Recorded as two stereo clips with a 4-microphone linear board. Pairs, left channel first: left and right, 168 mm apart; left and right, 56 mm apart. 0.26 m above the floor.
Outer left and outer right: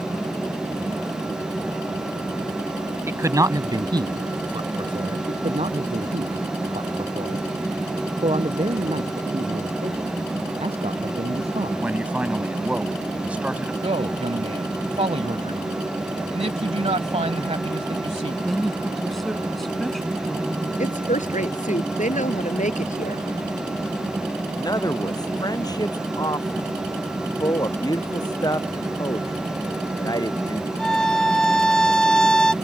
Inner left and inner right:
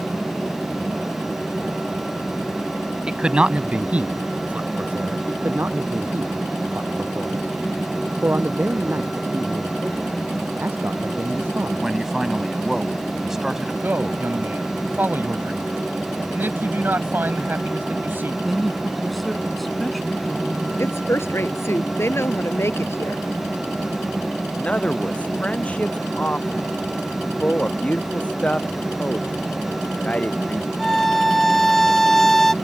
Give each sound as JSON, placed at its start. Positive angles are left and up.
{"t": 3.1, "sound": "a man speaking", "side_deg": -15}
{"t": 5.3, "sound": "a man speaking", "side_deg": -35}
{"t": 11.8, "sound": "a man speaking", "side_deg": -10}
{"t": 13.8, "sound": "a man speaking", "side_deg": -40}
{"t": 18.4, "sound": "a woman speaking", "side_deg": 0}
{"t": 20.8, "sound": "a woman speaking", "side_deg": 45}
{"t": 24.5, "sound": "a man speaking", "side_deg": 20}
{"t": 30.8, "sound": "a violin", "side_deg": 5}